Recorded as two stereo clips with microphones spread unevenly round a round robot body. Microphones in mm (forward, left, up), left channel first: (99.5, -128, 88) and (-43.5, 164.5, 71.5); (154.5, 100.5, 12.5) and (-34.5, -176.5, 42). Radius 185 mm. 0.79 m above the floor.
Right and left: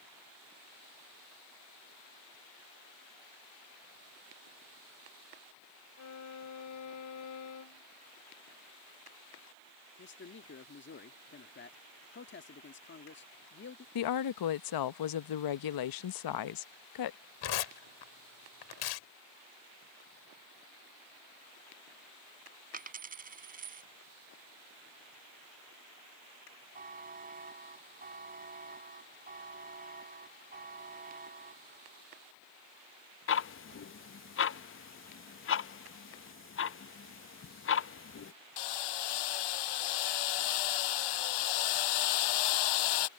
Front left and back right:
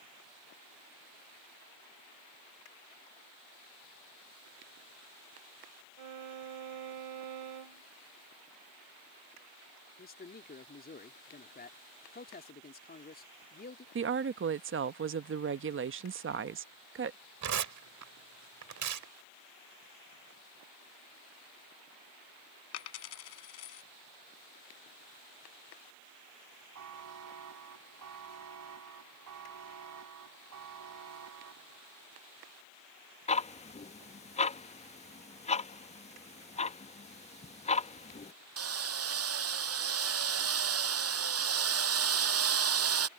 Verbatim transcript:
Mister Meeker of Missouri, Democrat, protested against Congress yielding... The article itself was of the regulation size. Cut.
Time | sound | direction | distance
6.0 | a violin | 110° right | ?
10.0 | a man speaking | 5° right | ?
13.9 | a woman speaking | 70° right | ?
17.4 | tearing paper | 85° right | ?
22.7 | a dropped coin | 50° left | ?
26.8 | a buzzer | 175° right | ?
33.3 | ticking | 10° right | ?
38.6 | hammering | 80° right | ?